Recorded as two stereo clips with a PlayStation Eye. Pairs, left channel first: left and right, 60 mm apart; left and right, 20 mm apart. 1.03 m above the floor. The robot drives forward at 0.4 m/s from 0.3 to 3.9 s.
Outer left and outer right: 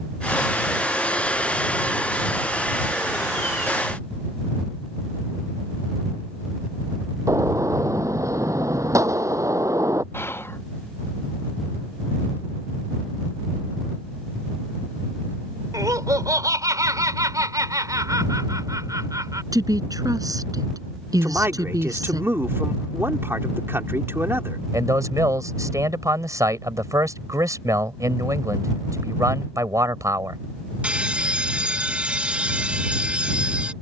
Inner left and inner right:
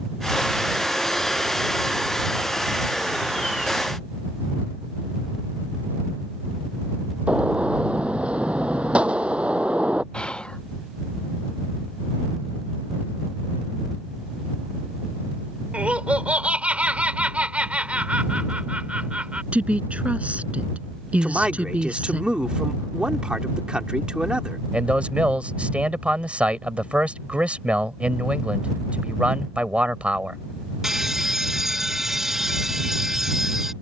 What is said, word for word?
To be trusted is to migrate to be is to move from one part of the country to another. And those mills stand upon the site of the first grist mill in New England to be run by water power.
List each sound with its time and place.
7.3 s a gunshot: 60° right (ahead or behind)
10.1 s whispering: 40° left (ahead or behind)
15.7 s laughter: 70° right (ahead or behind)
19.5 s a woman speaking: 85° right
21.2 s a man speaking: 45° right (ahead or behind)
24.7 s a man speaking: 65° right (ahead or behind)
30.8 s a bell: 20° right (ahead or behind)